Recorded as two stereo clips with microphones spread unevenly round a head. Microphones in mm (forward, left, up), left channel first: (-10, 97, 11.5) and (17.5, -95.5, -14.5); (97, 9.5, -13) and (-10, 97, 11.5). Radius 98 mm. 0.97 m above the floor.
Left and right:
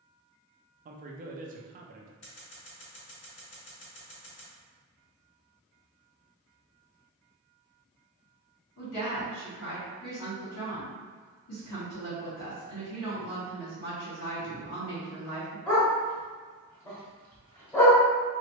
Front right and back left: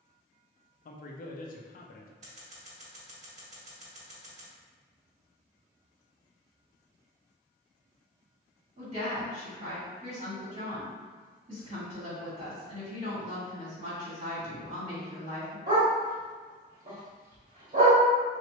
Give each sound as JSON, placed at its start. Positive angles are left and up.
{"t": 0.8, "sound": "a man speaking", "azimuth_deg": -35, "distance_m": 0.6}
{"t": 2.2, "sound": "scissors", "azimuth_deg": 115, "distance_m": 1.3}
{"t": 8.8, "sound": "a woman speaking", "azimuth_deg": 110, "distance_m": 1.6}
{"t": 15.7, "sound": "a dog barking", "azimuth_deg": 175, "distance_m": 1.3}